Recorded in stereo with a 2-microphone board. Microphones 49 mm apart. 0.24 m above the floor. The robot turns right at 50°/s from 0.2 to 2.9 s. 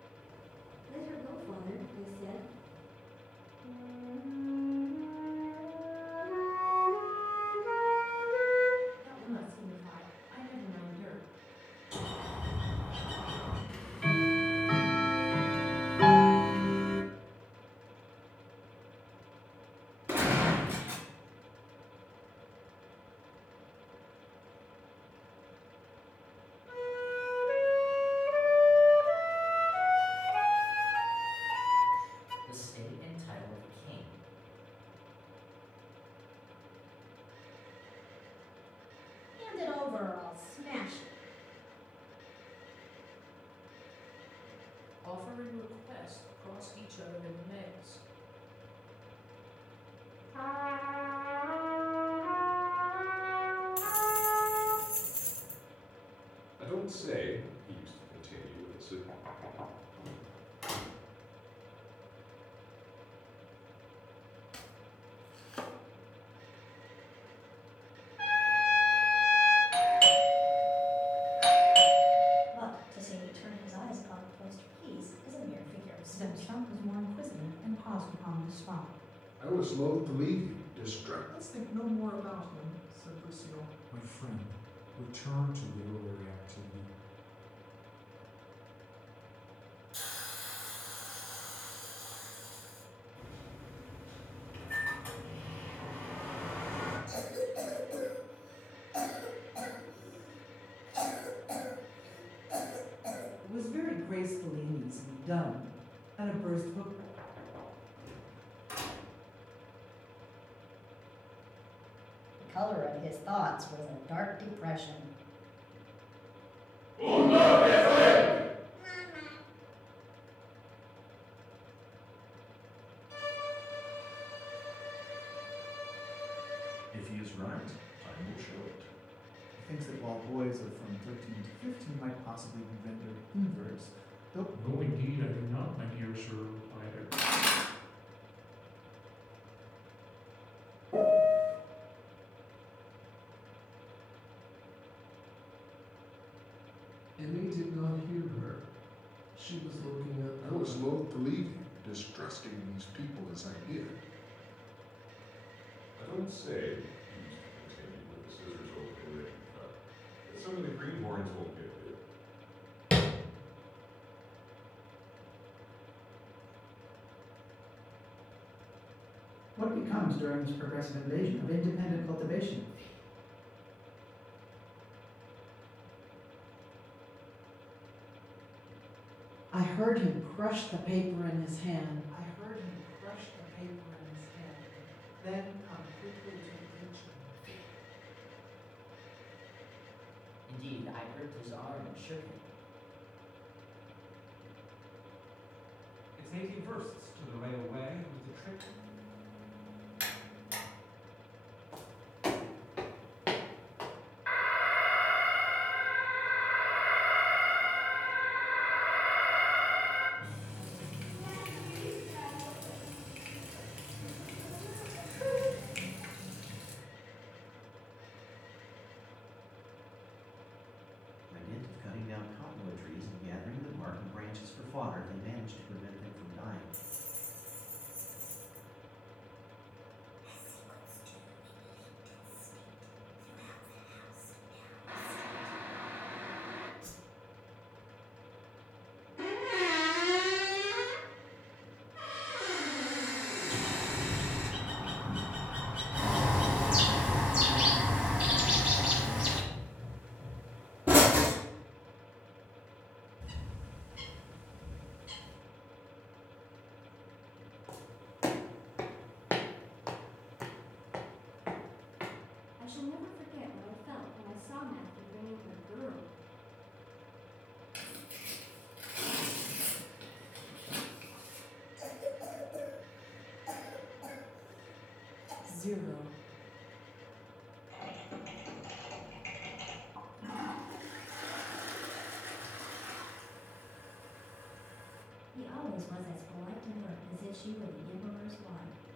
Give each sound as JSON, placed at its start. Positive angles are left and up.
{"t": 0.9, "sound": "a woman speaking", "azimuth_deg": -115, "distance_m": 2.0}
{"t": 3.6, "sound": "a flute", "side_deg": 30, "distance_m": 1.1}
{"t": 9.0, "sound": "a woman speaking", "side_deg": -50, "distance_m": 1.6}
{"t": 11.9, "sound": "a bird", "side_deg": -10, "distance_m": 2.0}
{"t": 13.7, "sound": "ticking", "side_deg": 10, "distance_m": 0.5}
{"t": 16.0, "sound": "a piano", "side_deg": -5, "distance_m": 0.7}
{"t": 20.1, "sound": "a gunshot", "side_deg": -50, "distance_m": 1.5}
{"t": 26.7, "sound": "a flute", "side_deg": 10, "distance_m": 0.7}
{"t": 32.5, "sound": "a man speaking", "side_deg": 45, "distance_m": 2.5}
{"t": 39.4, "sound": "a woman speaking", "side_deg": -10, "distance_m": 1.0}
{"t": 45.0, "sound": "a woman speaking", "side_deg": 0, "distance_m": 1.4}
{"t": 50.3, "sound": "a trumpet", "side_deg": 10, "distance_m": 1.7}
{"t": 53.8, "sound": "keys jangling", "side_deg": -15, "distance_m": 0.9}
{"t": 56.6, "sound": "a man speaking", "side_deg": -15, "distance_m": 1.8}
{"t": 59.1, "sound": "knocking", "side_deg": 5, "distance_m": 1.1}
{"t": 64.5, "sound": "chopping", "side_deg": 20, "distance_m": 0.5}
{"t": 68.2, "sound": "a trumpet", "side_deg": 20, "distance_m": 2.0}
{"t": 69.7, "sound": "a doorbell", "side_deg": 20, "distance_m": 1.5}
{"t": 72.5, "sound": "a woman speaking", "side_deg": 25, "distance_m": 1.7}
{"t": 76.1, "sound": "a woman speaking", "side_deg": -20, "distance_m": 0.9}
{"t": 79.4, "sound": "a man speaking", "side_deg": -20, "distance_m": 1.8}
{"t": 81.3, "sound": "a woman speaking", "side_deg": 10, "distance_m": 1.9}
{"t": 83.9, "sound": "a man speaking", "side_deg": 55, "distance_m": 1.7}
{"t": 89.9, "sound": "a hiss", "side_deg": 5, "distance_m": 1.1}
{"t": 93.2, "sound": "a microwave", "side_deg": 40, "distance_m": 1.8}
{"t": 97.1, "sound": "a cough", "side_deg": 25, "distance_m": 1.3}
{"t": 103.4, "sound": "a woman speaking", "side_deg": -5, "distance_m": 1.5}
{"t": 107.0, "sound": "knocking", "side_deg": -65, "distance_m": 1.6}
{"t": 112.4, "sound": "a woman speaking", "side_deg": 0, "distance_m": 1.0}
{"t": 117.0, "sound": "a shout", "side_deg": -20, "distance_m": 2.0}
{"t": 118.8, "sound": "a child speaking", "side_deg": 20, "distance_m": 0.5}
{"t": 123.1, "sound": "a violin", "side_deg": 75, "distance_m": 0.9}
{"t": 126.9, "sound": "a man speaking", "side_deg": 20, "distance_m": 1.5}
{"t": 129.6, "sound": "a man speaking", "side_deg": 15, "distance_m": 1.0}
{"t": 134.5, "sound": "a man speaking", "side_deg": 25, "distance_m": 1.5}
{"t": 137.1, "sound": "a pop", "side_deg": 30, "distance_m": 1.8}
{"t": 140.9, "sound": "a piano", "side_deg": -35, "distance_m": 1.2}
{"t": 147.2, "sound": "a woman speaking", "side_deg": -10, "distance_m": 1.5}
{"t": 150.4, "sound": "a man speaking", "side_deg": 5, "distance_m": 1.0}
{"t": 156.0, "sound": "a man speaking", "side_deg": -40, "distance_m": 2.0}
{"t": 162.9, "sound": "tapping", "side_deg": 25, "distance_m": 0.9}
{"t": 169.6, "sound": "a man speaking", "side_deg": 35, "distance_m": 1.3}
{"t": 172.7, "sound": "whispering", "side_deg": 40, "distance_m": 2.0}
{"t": 179.5, "sound": "a woman speaking", "side_deg": 30, "distance_m": 2.5}
{"t": 182.1, "sound": "a woman speaking", "side_deg": -30, "distance_m": 2.0}
{"t": 187.4, "sound": "whispering", "side_deg": 25, "distance_m": 1.1}
{"t": 190.5, "sound": "a man speaking", "side_deg": 20, "distance_m": 1.2}
{"t": 196.2, "sound": "a man speaking", "side_deg": -25, "distance_m": 1.8}
{"t": 198.6, "sound": "typing on a keyboard", "side_deg": -30, "distance_m": 1.7}
{"t": 201.7, "sound": "footsteps", "side_deg": 5, "distance_m": 2.0}
{"t": 204.3, "sound": "an alarm", "side_deg": 30, "distance_m": 0.8}
{"t": 210.2, "sound": "a running tap", "side_deg": -20, "distance_m": 0.8}
{"t": 215.8, "sound": "a finger snap", "side_deg": 0, "distance_m": 0.7}
{"t": 221.3, "sound": "a man speaking", "side_deg": 15, "distance_m": 1.8}
{"t": 226.7, "sound": "keys jangling", "side_deg": -45, "distance_m": 1.4}
{"t": 230.2, "sound": "whispering", "side_deg": 5, "distance_m": 2.0}
{"t": 234.9, "sound": "boiling", "side_deg": -45, "distance_m": 0.5}
{"t": 236.8, "sound": "a whoosh", "side_deg": 20, "distance_m": 2.5}
{"t": 239.2, "sound": "a squeak", "side_deg": 55, "distance_m": 2.0}
{"t": 243.5, "sound": "a bird", "side_deg": -25, "distance_m": 1.2}
{"t": 245.9, "sound": "a bird", "side_deg": -20, "distance_m": 1.5}
{"t": 249.5, "sound": "a pop", "side_deg": -35, "distance_m": 1.4}
{"t": 253.2, "sound": "a bird", "side_deg": -30, "distance_m": 1.8}
{"t": 257.7, "sound": "footsteps", "side_deg": 80, "distance_m": 1.2}
{"t": 262.6, "sound": "a woman speaking", "side_deg": -30, "distance_m": 1.5}
{"t": 267.7, "sound": "tearing paper", "side_deg": -30, "distance_m": 1.2}
{"t": 271.8, "sound": "a cough", "side_deg": -10, "distance_m": 1.1}
{"t": 275.4, "sound": "a woman speaking", "side_deg": 10, "distance_m": 1.0}
{"t": 277.7, "sound": "typing on a keyboard", "side_deg": 75, "distance_m": 1.2}
{"t": 279.9, "sound": "a toilet flushing", "side_deg": -50, "distance_m": 0.8}
{"t": 285.3, "sound": "a woman speaking", "side_deg": 15, "distance_m": 1.9}